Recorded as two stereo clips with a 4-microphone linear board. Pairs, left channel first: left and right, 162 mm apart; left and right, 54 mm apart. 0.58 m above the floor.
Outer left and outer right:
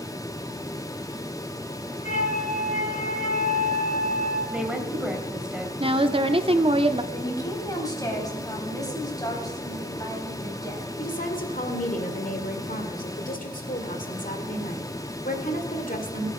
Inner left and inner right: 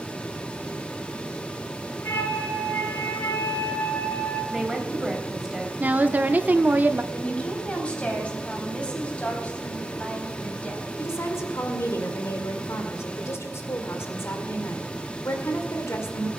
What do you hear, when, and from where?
2.0 s a flute: 55° left (ahead or behind), 5.5 m
4.5 s a woman speaking: 5° right (ahead or behind), 2.5 m
5.8 s a woman speaking: 35° right (ahead or behind), 0.9 m
7.1 s a woman speaking: 25° left (ahead or behind), 3 m
11.0 s a woman speaking: 65° left (ahead or behind), 2.0 m